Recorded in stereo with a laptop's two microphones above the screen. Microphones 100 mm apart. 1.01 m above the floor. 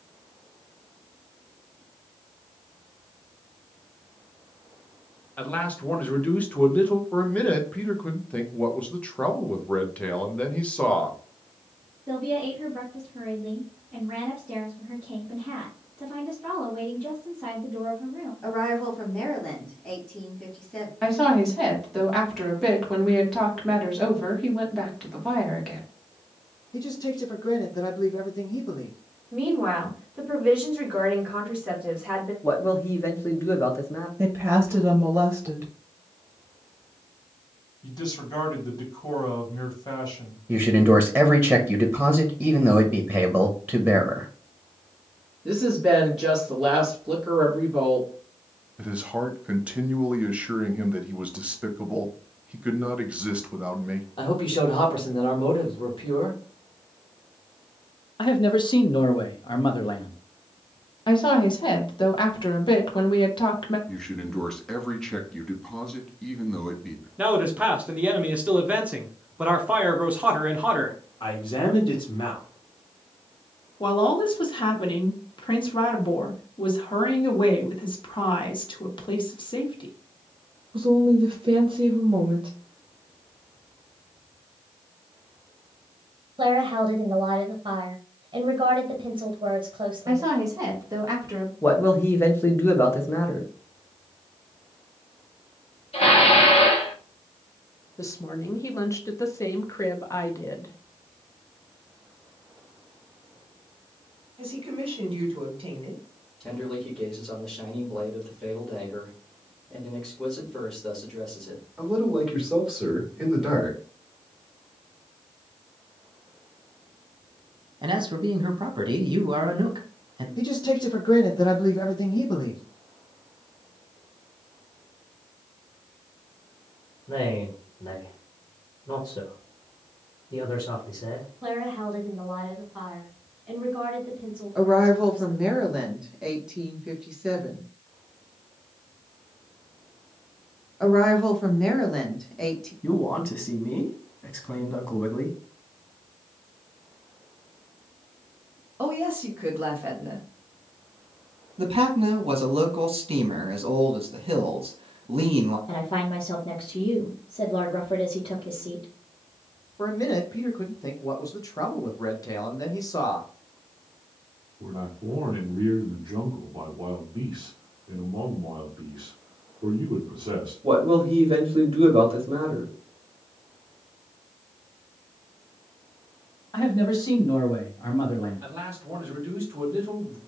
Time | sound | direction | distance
5.4 | a man speaking | 15° left (ahead or behind) | 0.6 m
7.1 | a man speaking | 15° left (ahead or behind) | 0.6 m
12.1 | a woman speaking | 10° right (ahead or behind) | 1.4 m
18.4 | a woman speaking | 5° left (ahead or behind) | 1.7 m
21.0 | a woman speaking | centre (ahead or behind) | 1.3 m
26.7 | a man speaking | 40° left (ahead or behind) | 1.0 m
29.3 | a woman speaking | 10° right (ahead or behind) | 1.6 m
32.4 | a man speaking | 25° left (ahead or behind) | 0.8 m
34.2 | a woman speaking | 20° right (ahead or behind) | 0.8 m
37.8 | a man speaking | 45° left (ahead or behind) | 1.4 m
40.5 | a man speaking | 5° right (ahead or behind) | 0.8 m
45.5 | a woman speaking | 5° right (ahead or behind) | 1.2 m
48.8 | a man speaking | 10° right (ahead or behind) | 0.8 m
54.2 | a man speaking | 60° left (ahead or behind) | 1.2 m
58.2 | a man speaking | 50° left (ahead or behind) | 0.7 m
61.1 | a woman speaking | 55° left (ahead or behind) | 0.7 m
63.9 | a man speaking | 5° left (ahead or behind) | 1.1 m
67.2 | a man speaking | 15° right (ahead or behind) | 0.8 m
71.2 | a man speaking | 55° left (ahead or behind) | 1.4 m
73.8 | a woman speaking | 55° left (ahead or behind) | 1.1 m
80.7 | a woman speaking | 60° right (ahead or behind) | 1.0 m
86.4 | a woman speaking | 55° right (ahead or behind) | 0.9 m
90.1 | a woman speaking | 35° right (ahead or behind) | 0.7 m
91.6 | a man speaking | 25° left (ahead or behind) | 0.7 m
95.9 | dishes clattering | 90° left | 1.2 m
98.0 | a woman speaking | 30° left (ahead or behind) | 0.7 m
104.4 | a woman speaking | 65° right (ahead or behind) | 1.5 m
106.4 | a man speaking | 5° left (ahead or behind) | 1.6 m
111.8 | a man speaking | 5° right (ahead or behind) | 1.6 m
117.8 | a man speaking | 55° right (ahead or behind) | 0.9 m
120.4 | a man speaking | 45° left (ahead or behind) | 0.7 m
127.1 | a man speaking | 45° left (ahead or behind) | 1.3 m
131.4 | a woman speaking | 10° right (ahead or behind) | 2.0 m
134.6 | a woman speaking | 5° right (ahead or behind) | 0.9 m
140.8 | a woman speaking | 5° left (ahead or behind) | 0.7 m
142.8 | a man speaking | 20° left (ahead or behind) | 1.6 m
148.8 | a woman speaking | 25° right (ahead or behind) | 1.1 m
151.6 | a man speaking | 80° right | 1.0 m
155.7 | a woman speaking | 55° left (ahead or behind) | 1.1 m
159.8 | a man speaking | 35° left (ahead or behind) | 0.6 m
164.6 | a man speaking | 45° right (ahead or behind) | 1.2 m
170.6 | a man speaking | 70° right (ahead or behind) | 1.3 m
176.5 | a man speaking | 40° left (ahead or behind) | 1.4 m
178.4 | a man speaking | 25° right (ahead or behind) | 1.5 m